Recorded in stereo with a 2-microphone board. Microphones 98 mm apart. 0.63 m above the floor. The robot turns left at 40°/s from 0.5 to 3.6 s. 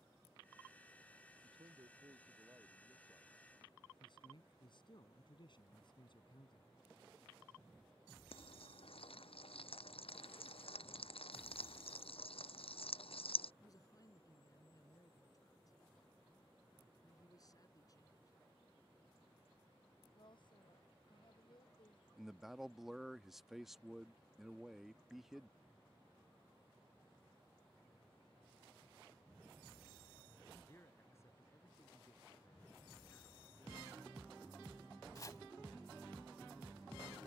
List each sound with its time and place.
1.4 s a man speaking: 110° right; by 3.4 s 175° left
4.0 s a man speaking: 55° left (ahead or behind)
8.3 s frying: 70° left (ahead or behind)
13.6 s a man speaking: 40° left (ahead or behind)
20.1 s a woman speaking: 60° left (ahead or behind)
22.2 s a man speaking: 5° right (ahead or behind)
30.7 s a man speaking: 25° left (ahead or behind)
35.1 s chopping: 35° left (ahead or behind)